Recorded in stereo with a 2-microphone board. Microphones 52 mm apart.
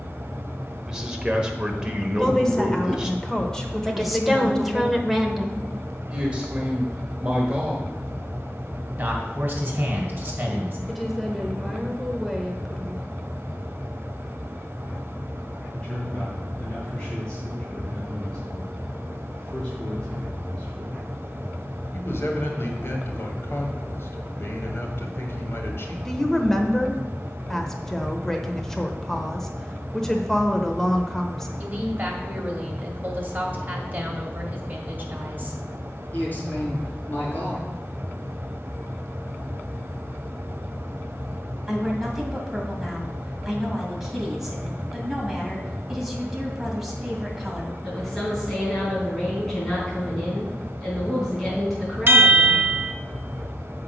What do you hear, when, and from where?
0.8 s a man speaking: 15° right (ahead or behind), 1.3 m
2.2 s a woman speaking: 10° left (ahead or behind), 1.1 m
3.9 s a woman speaking: 5° right (ahead or behind), 1.1 m
6.1 s a man speaking: 25° right (ahead or behind), 1.3 m
9.0 s a man speaking: 35° right (ahead or behind), 1.7 m
10.9 s a woman speaking: centre (ahead or behind), 0.9 m
15.7 s a man speaking: 15° left (ahead or behind), 2.5 m
21.9 s a man speaking: 55° left (ahead or behind), 1.5 m
26.1 s a woman speaking: 10° left (ahead or behind), 0.9 m
31.6 s a woman speaking: 40° right (ahead or behind), 2.0 m
36.1 s a man speaking: 35° left (ahead or behind), 4 m
41.7 s a woman speaking: 5° right (ahead or behind), 2.5 m
47.8 s a woman speaking: centre (ahead or behind), 3.5 m
52.1 s a chime: 40° right (ahead or behind), 0.7 m